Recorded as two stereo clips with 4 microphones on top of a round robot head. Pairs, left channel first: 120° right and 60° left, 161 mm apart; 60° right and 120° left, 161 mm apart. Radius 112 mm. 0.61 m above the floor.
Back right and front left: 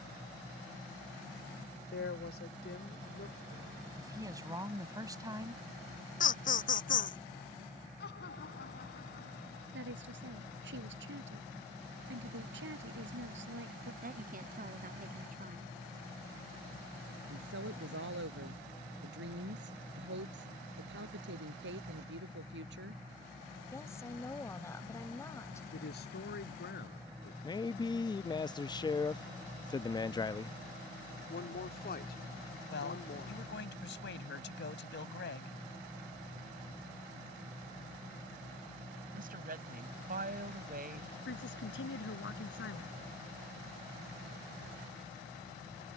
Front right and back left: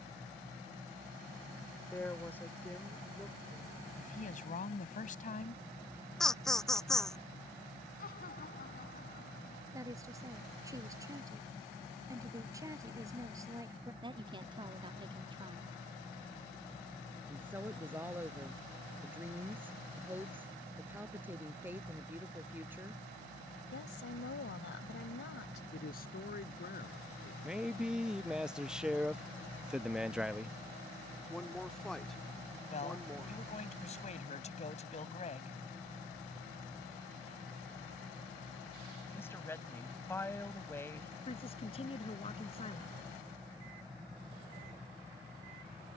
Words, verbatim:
There was a dim look there. He is wrong the first time. That is to say, she was chatty. And to be chatty is no slight. But that you can't tell without making a try. And so it was all over. The dreams, the hopes, the palpitating faith in a beautiful future. Yes, I know all that, but I'm not. It is storied ground. Maybe, Master Sheriff, said the man dryly. One more fight. Well, One more. You were going to persuade her to go to Bill Gregg. Mister Redwing filed away. Princess continued her walk in silence.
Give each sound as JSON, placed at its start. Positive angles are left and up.
{"t": 1.9, "sound": "a woman speaking", "azimuth_deg": -135}
{"t": 4.0, "sound": "a woman speaking", "azimuth_deg": -15}
{"t": 6.2, "sound": "laughter", "azimuth_deg": -145}
{"t": 8.0, "sound": "laughter", "azimuth_deg": -100}
{"t": 9.7, "sound": "a woman speaking", "azimuth_deg": 50}
{"t": 14.0, "sound": "a woman speaking", "azimuth_deg": 65}
{"t": 17.3, "sound": "a woman speaking", "azimuth_deg": 45}
{"t": 23.7, "sound": "a woman speaking", "azimuth_deg": -50}
{"t": 25.7, "sound": "a man speaking", "azimuth_deg": -95}
{"t": 27.4, "sound": "a man speaking", "azimuth_deg": -155}
{"t": 31.3, "sound": "a woman speaking", "azimuth_deg": -145}
{"t": 32.7, "sound": "a man speaking", "azimuth_deg": -110}
{"t": 39.1, "sound": "a woman speaking", "azimuth_deg": 20}
{"t": 41.3, "sound": "a woman speaking", "azimuth_deg": -115}